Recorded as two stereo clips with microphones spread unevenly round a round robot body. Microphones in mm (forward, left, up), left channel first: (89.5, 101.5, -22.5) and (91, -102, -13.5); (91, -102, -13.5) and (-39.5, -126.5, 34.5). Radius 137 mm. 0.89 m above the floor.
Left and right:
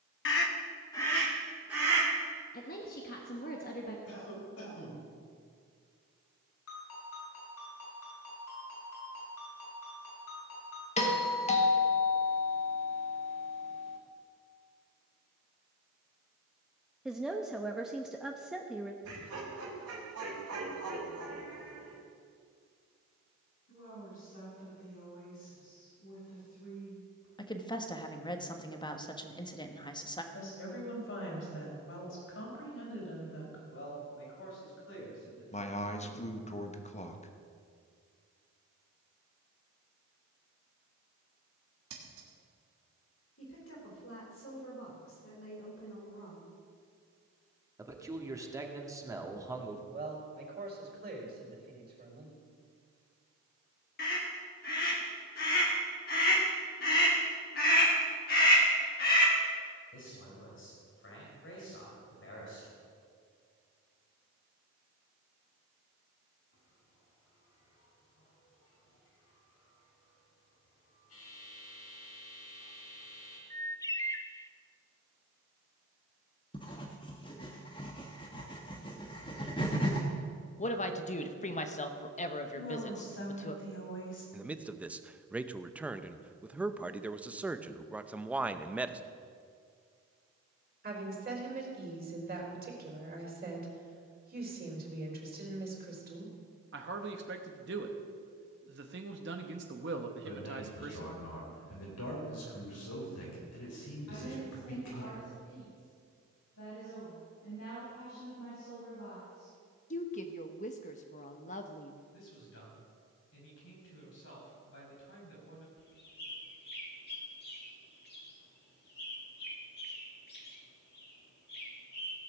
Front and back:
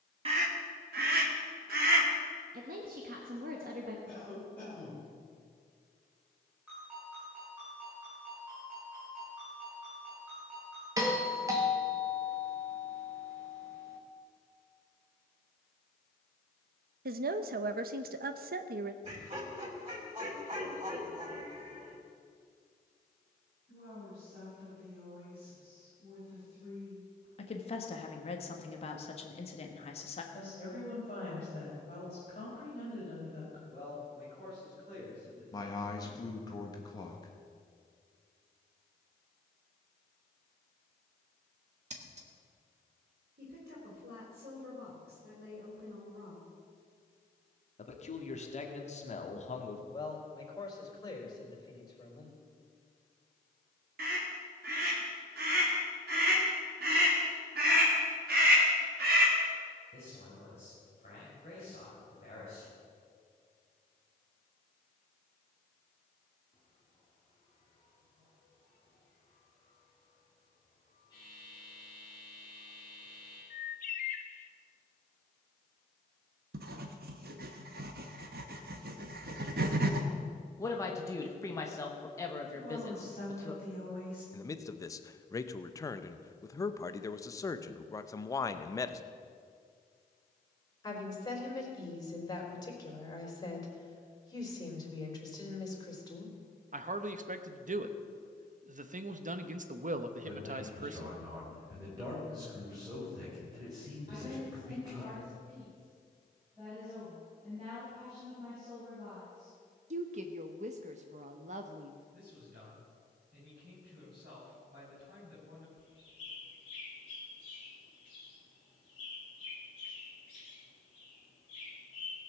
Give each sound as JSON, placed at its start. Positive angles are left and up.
{"t": 0.2, "sound": "a scream", "azimuth_deg": 120, "distance_m": 1.0}
{"t": 2.5, "sound": "a woman speaking", "azimuth_deg": 145, "distance_m": 1.0}
{"t": 4.1, "sound": "a cough", "azimuth_deg": 95, "distance_m": 3.5}
{"t": 6.7, "sound": "a ringtone", "azimuth_deg": 105, "distance_m": 5.0}
{"t": 11.0, "sound": "a doorbell", "azimuth_deg": 105, "distance_m": 1.1}
{"t": 17.1, "sound": "a woman speaking", "azimuth_deg": 180, "distance_m": 0.6}
{"t": 19.0, "sound": "laughter", "azimuth_deg": -125, "distance_m": 3.0}
{"t": 23.7, "sound": "a woman speaking", "azimuth_deg": 125, "distance_m": 5.5}
{"t": 27.4, "sound": "a woman speaking", "azimuth_deg": 25, "distance_m": 1.3}
{"t": 30.3, "sound": "a woman speaking", "azimuth_deg": 75, "distance_m": 4.0}
{"t": 33.7, "sound": "a man speaking", "azimuth_deg": 80, "distance_m": 5.0}
{"t": 35.5, "sound": "a man speaking", "azimuth_deg": 45, "distance_m": 1.1}
{"t": 41.9, "sound": "scissors", "azimuth_deg": -130, "distance_m": 1.7}
{"t": 43.4, "sound": "a woman speaking", "azimuth_deg": 140, "distance_m": 3.5}
{"t": 47.8, "sound": "a man speaking", "azimuth_deg": -15, "distance_m": 1.6}
{"t": 49.9, "sound": "a man speaking", "azimuth_deg": -45, "distance_m": 3.5}
{"t": 54.0, "sound": "a scream", "azimuth_deg": 145, "distance_m": 1.7}
{"t": 59.9, "sound": "a man speaking", "azimuth_deg": 70, "distance_m": 4.5}
{"t": 66.5, "sound": "a bell", "azimuth_deg": 90, "distance_m": 2.5}
{"t": 73.5, "sound": "a bird", "azimuth_deg": 15, "distance_m": 0.9}
{"t": 76.5, "sound": "writing", "azimuth_deg": 165, "distance_m": 0.6}
{"t": 80.6, "sound": "a man speaking", "azimuth_deg": 50, "distance_m": 1.0}
{"t": 82.5, "sound": "a woman speaking", "azimuth_deg": 75, "distance_m": 5.0}
{"t": 84.3, "sound": "a man speaking", "azimuth_deg": -5, "distance_m": 0.6}
{"t": 90.8, "sound": "a woman speaking", "azimuth_deg": -45, "distance_m": 3.5}
{"t": 96.7, "sound": "a man speaking", "azimuth_deg": -135, "distance_m": 0.9}
{"t": 100.2, "sound": "a man speaking", "azimuth_deg": 110, "distance_m": 4.0}
{"t": 104.1, "sound": "a woman speaking", "azimuth_deg": 115, "distance_m": 5.0}
{"t": 109.9, "sound": "a woman speaking", "azimuth_deg": 140, "distance_m": 0.6}
{"t": 112.1, "sound": "a man speaking", "azimuth_deg": 130, "distance_m": 5.0}
{"t": 115.8, "sound": "a bird", "azimuth_deg": 55, "distance_m": 2.5}